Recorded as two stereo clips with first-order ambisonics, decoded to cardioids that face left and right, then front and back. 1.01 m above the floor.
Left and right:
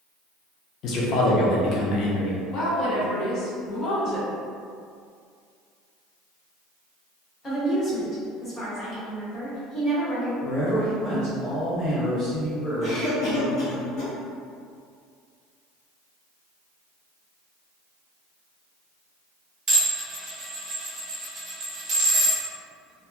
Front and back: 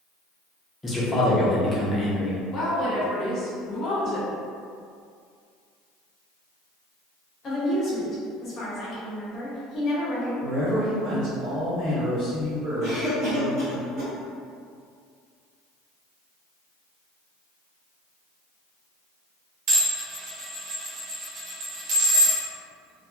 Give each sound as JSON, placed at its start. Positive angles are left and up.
{"t": 0.8, "sound": "a man speaking", "azimuth_deg": 75, "distance_m": 0.5}
{"t": 2.5, "sound": "a woman speaking", "azimuth_deg": 55, "distance_m": 1.0}
{"t": 7.4, "sound": "a woman speaking", "azimuth_deg": 40, "distance_m": 0.9}
{"t": 10.4, "sound": "a man speaking", "azimuth_deg": 165, "distance_m": 1.1}
{"t": 12.8, "sound": "a cough", "azimuth_deg": 140, "distance_m": 1.0}
{"t": 19.7, "sound": "dishes clattering", "azimuth_deg": -145, "distance_m": 0.9}